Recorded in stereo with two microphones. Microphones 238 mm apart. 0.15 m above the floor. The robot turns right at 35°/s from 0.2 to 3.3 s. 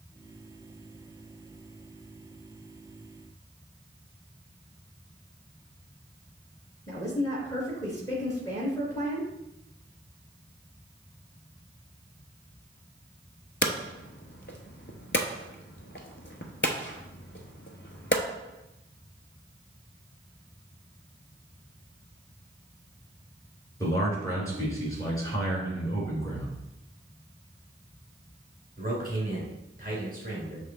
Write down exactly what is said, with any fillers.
Now, isn't that perfectly spick and span for a plan? The large brown species likes higher and open ground. The rope came in, tight and stranded.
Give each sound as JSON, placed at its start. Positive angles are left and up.
{"t": 6.9, "sound": "a woman speaking", "side_deg": 15, "distance_m": 2.0}
{"t": 13.6, "sound": "hammering", "side_deg": 50, "distance_m": 0.7}
{"t": 23.8, "sound": "a man speaking", "side_deg": 15, "distance_m": 2.0}
{"t": 28.8, "sound": "a man speaking", "side_deg": -40, "distance_m": 1.9}